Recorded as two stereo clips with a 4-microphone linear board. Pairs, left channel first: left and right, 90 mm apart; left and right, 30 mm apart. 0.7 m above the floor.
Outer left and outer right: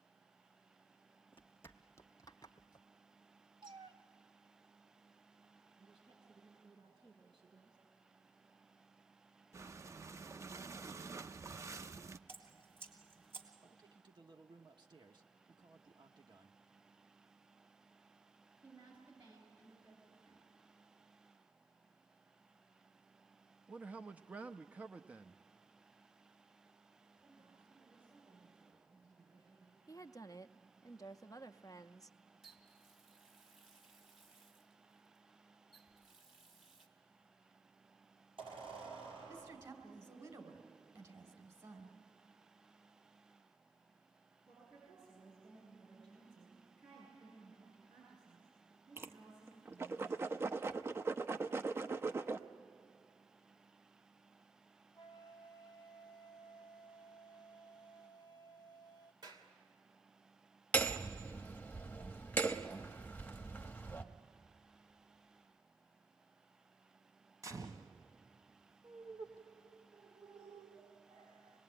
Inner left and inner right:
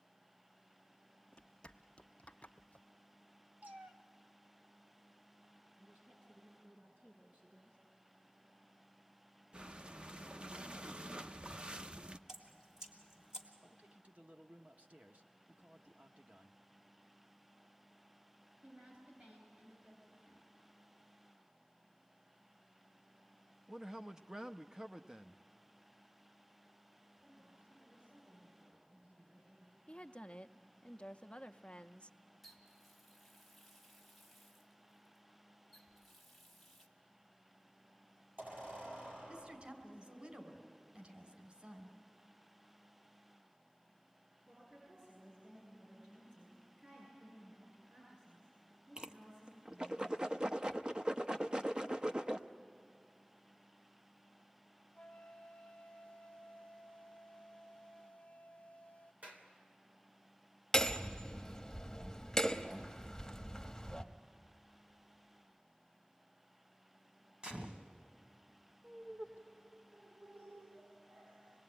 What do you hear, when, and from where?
1.3 s footsteps: 20° left (ahead or behind), 1.5 m; by 2.9 s 45° left (ahead or behind), 0.9 m
3.6 s a cat meowing: 65° right (ahead or behind), 1.3 m
5.8 s a woman speaking: 60° right (ahead or behind), 7.5 m
9.5 s breathing: 35° right (ahead or behind), 0.5 m
12.3 s dripping: 25° right (ahead or behind), 3 m
13.6 s a man speaking: 55° right (ahead or behind), 1.3 m
18.6 s a woman speaking: 55° right (ahead or behind), 8 m
23.7 s a man speaking: 20° right (ahead or behind), 0.6 m
27.2 s a woman speaking: 60° right (ahead or behind), 9 m
29.9 s a woman speaking: 40° left (ahead or behind), 0.6 m
32.4 s a running tap: 5° right (ahead or behind), 2.5 m
35.9 s a squeak: 70° right (ahead or behind), 7.5 m
39.3 s a woman speaking: 40° right (ahead or behind), 3.5 m
44.5 s a woman speaking: 70° right (ahead or behind), 10 m
49.0 s a whoosh: 30° right (ahead or behind), 0.7 m
54.9 s a flute: 45° left (ahead or behind), 1.2 m
59.2 s a clap: 55° right (ahead or behind), 2.5 m
60.7 s hammering: 15° left (ahead or behind), 1.0 m
67.4 s a gunshot: 40° right (ahead or behind), 1.9 m
68.8 s laughter: 60° right (ahead or behind), 2 m